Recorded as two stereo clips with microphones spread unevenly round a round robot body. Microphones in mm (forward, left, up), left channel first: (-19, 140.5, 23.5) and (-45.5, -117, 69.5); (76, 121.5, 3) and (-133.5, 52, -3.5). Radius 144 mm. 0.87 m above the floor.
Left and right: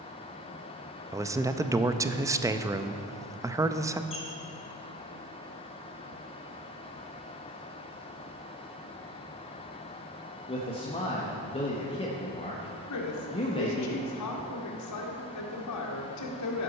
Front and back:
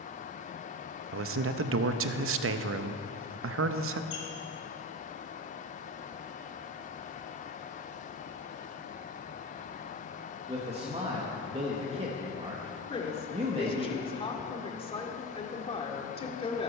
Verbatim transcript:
I listened at the door to his stateroom. I heard the sound. With a smile, Billy the Kid remarked, Chris, you may be. Hot from excitement at the fire tiptoed out.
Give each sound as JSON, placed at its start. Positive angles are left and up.
{"t": 1.1, "sound": "a man speaking", "azimuth_deg": 180, "distance_m": 0.6}
{"t": 4.1, "sound": "a squeak", "azimuth_deg": 15, "distance_m": 3.5}
{"t": 10.5, "sound": "a man speaking", "azimuth_deg": 140, "distance_m": 1.4}
{"t": 12.9, "sound": "a woman speaking", "azimuth_deg": 85, "distance_m": 1.9}